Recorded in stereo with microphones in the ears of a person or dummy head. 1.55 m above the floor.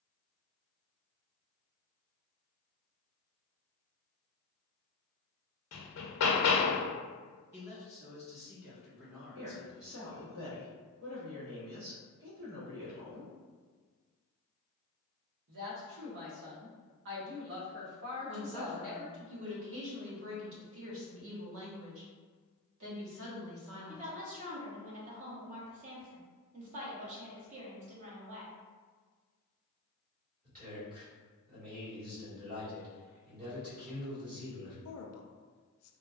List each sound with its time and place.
5.7 s hammering: 70° left (ahead or behind), 0.6 m
7.5 s a man speaking: 15° right (ahead or behind), 1.3 m
9.3 s a woman speaking: 70° right (ahead or behind), 1.2 m
15.5 s a woman speaking: 65° right (ahead or behind), 0.9 m
18.3 s a woman speaking: 70° right (ahead or behind), 1.2 m
23.9 s a woman speaking: 35° right (ahead or behind), 0.7 m
30.4 s a man speaking: 45° right (ahead or behind), 1.6 m
34.9 s a woman speaking: 80° left, 0.5 m